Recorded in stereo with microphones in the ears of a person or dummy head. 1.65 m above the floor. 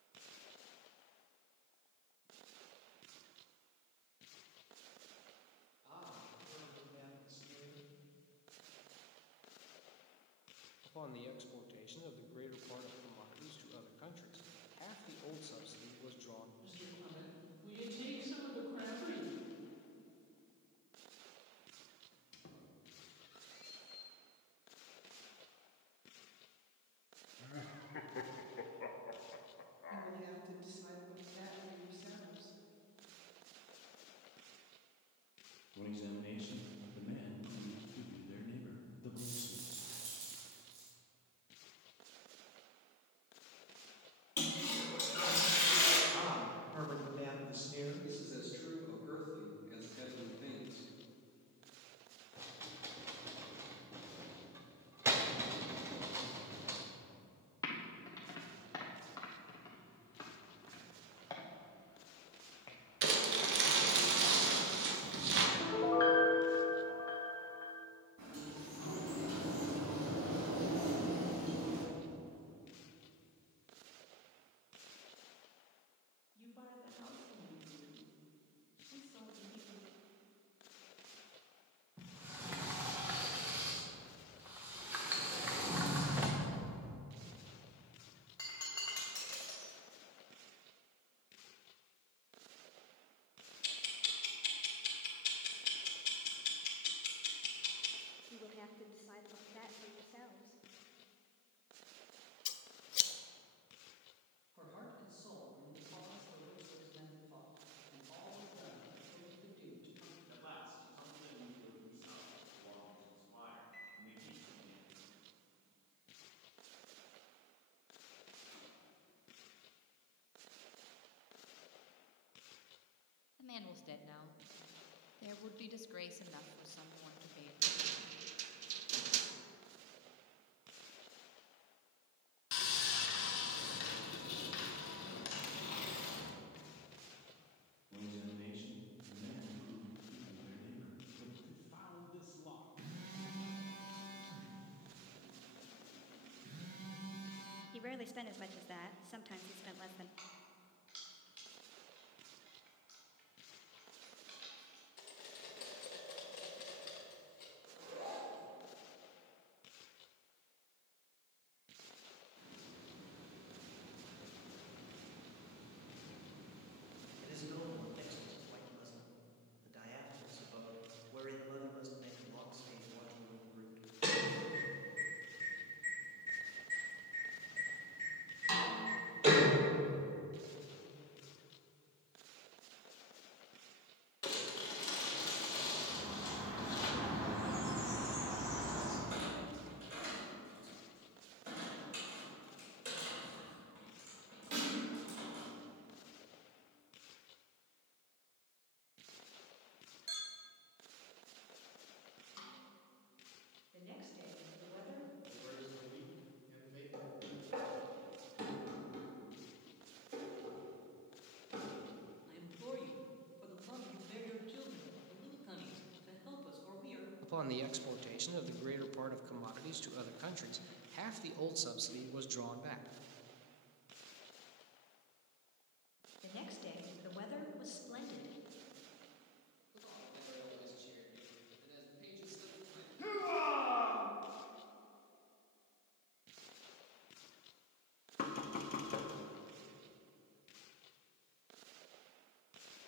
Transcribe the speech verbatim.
Upon the exportation of the greater part of commodities to other countries, half the old subsidy was drawn. Mister Clement, will you take some of the cranberry? You would have to decide what's that for yourselves. One examination of the man who used to be their neighbor, the policeman. This is as true of earthly as heavenly things. You buy the house from me. We sold it to you. You will have to decide on that for yourselves. Her heart and soul in the cause for which those men fought, and all was done what they could do to comfort. At last, something new himself longed to inspire, and they keep him in. The man was dead now. There would be disgrace enough for someone to bear. He rarely spent as much as that. Sometimes he spent less than... It is known what Dexter's quite pleasant. The diaphanous abode, wherein the mother must make a long stay watching over the brood. The next day, the weather... The weather is weak and vapor. I implore you, for the love you bear your children, the little cunnies, to help us, or we are... Upon the exportation of the greater part of commodities to other countries, half the old subsidy was drawn back. The next day, the weather was splendid.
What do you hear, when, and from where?
5.8 s a man speaking: 25° right (ahead or behind), 2.5 m; by 7.9 s 15° right (ahead or behind), 4 m
10.8 s a man speaking: 30° left (ahead or behind), 0.6 m
16.6 s a woman speaking: 35° right (ahead or behind), 3.5 m
22.1 s a squeak: 55° left (ahead or behind), 1.3 m
27.4 s laughter: 55° left (ahead or behind), 0.8 m
29.9 s a woman speaking: 45° right (ahead or behind), 2.5 m
35.8 s a man speaking: 65° left (ahead or behind), 1.0 m
39.2 s a rattle: 70° right (ahead or behind), 3.5 m
44.4 s a toilet flushing: 20° left (ahead or behind), 2 m
46.1 s a man speaking: 10° right (ahead or behind), 1.7 m
48.0 s a man speaking: 10° right (ahead or behind), 2.5 m
52.4 s a rattle: 15° right (ahead or behind), 0.7 m
57.6 s typing on a keyboard: 15° left (ahead or behind), 1.0 m
63.0 s crumpling: 55° right (ahead or behind), 1.6 m
65.6 s a piano: 15° left (ahead or behind), 1.0 m
68.2 s a sliding door: 65° right (ahead or behind), 3 m
76.3 s a woman speaking: 15° left (ahead or behind), 2.5 m
82.0 s a sliding door: 15° right (ahead or behind), 1.1 m
88.4 s breaking glass: 10° left (ahead or behind), 2 m
93.6 s ticking: 50° left (ahead or behind), 1.9 m
98.3 s a woman speaking: 5° left (ahead or behind), 0.7 m
102.5 s scissors: 60° left (ahead or behind), 0.6 m
104.5 s a man speaking: 25° right (ahead or behind), 2.5 m
110.3 s a man speaking: 80° right, 1.8 m
113.7 s a microwave: 5° right (ahead or behind), 1.4 m
118.5 s a gunshot: 60° right (ahead or behind), 3.5 m
123.4 s a woman speaking: 80° left, 0.6 m
127.6 s a cupboard door: 35° right (ahead or behind), 0.5 m
132.5 s sawing: 65° left (ahead or behind), 1.0 m
135.3 s tearing paper: 40° left (ahead or behind), 1.6 m
137.9 s a man speaking: 20° right (ahead or behind), 2.5 m
141.4 s a man speaking: 35° left (ahead or behind), 0.8 m
142.8 s a phone buzzing: 45° right (ahead or behind), 1.0 m
147.7 s a woman speaking: 5° left (ahead or behind), 0.5 m
150.2 s keys jangling: 5° right (ahead or behind), 3.5 m
155.0 s cutlery clinking: 45° left (ahead or behind), 1.4 m
157.7 s a zipper: 35° right (ahead or behind), 3.5 m
162.4 s a hiss: 60° right (ahead or behind), 3.5 m
167.2 s a man speaking: 50° right (ahead or behind), 1.4 m
174.0 s an alarm: 35° right (ahead or behind), 3.5 m
178.5 s a snare drum: 80° right, 2.5 m
184.2 s crumpling: 20° left (ahead or behind), 1.7 m
185.9 s a bird: 20° right (ahead or behind), 2.5 m
189.1 s a clunk: 45° right (ahead or behind), 4 m
194.5 s a snare drum: 30° right (ahead or behind), 4 m
200.1 s a clink: 20° right (ahead or behind), 0.9 m
202.4 s a snare drum: 60° left (ahead or behind), 1.4 m
203.7 s a woman speaking: 55° right (ahead or behind), 3 m
205.3 s a man speaking: 65° right (ahead or behind), 3.5 m
206.9 s knocking: 40° right (ahead or behind), 3 m
212.3 s a man speaking: 5° left (ahead or behind), 2.5 m
217.2 s a man speaking: 80° right, 0.6 m
226.2 s a woman speaking: 65° left (ahead or behind), 1.1 m
229.7 s a man speaking: 70° right (ahead or behind), 2.5 m
233.0 s a shout: 15° left (ahead or behind), 1.9 m
238.2 s knocking: 35° left (ahead or behind), 0.7 m